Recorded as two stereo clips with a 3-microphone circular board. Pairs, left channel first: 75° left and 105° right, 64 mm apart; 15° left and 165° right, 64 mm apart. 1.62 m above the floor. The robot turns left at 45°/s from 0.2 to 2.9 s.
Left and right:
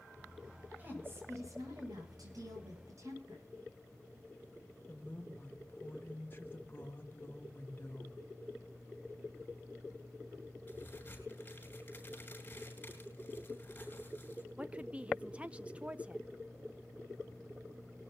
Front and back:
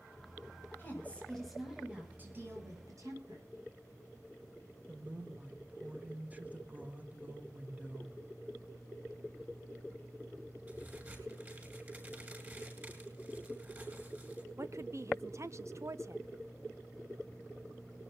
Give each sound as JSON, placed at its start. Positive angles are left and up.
{"t": 0.8, "sound": "a woman speaking", "azimuth_deg": -40, "distance_m": 9.5}
{"t": 4.9, "sound": "a woman speaking", "azimuth_deg": 130, "distance_m": 1.7}
{"t": 10.7, "sound": "a crack", "azimuth_deg": 135, "distance_m": 7.5}
{"t": 14.6, "sound": "a woman speaking", "azimuth_deg": -170, "distance_m": 0.7}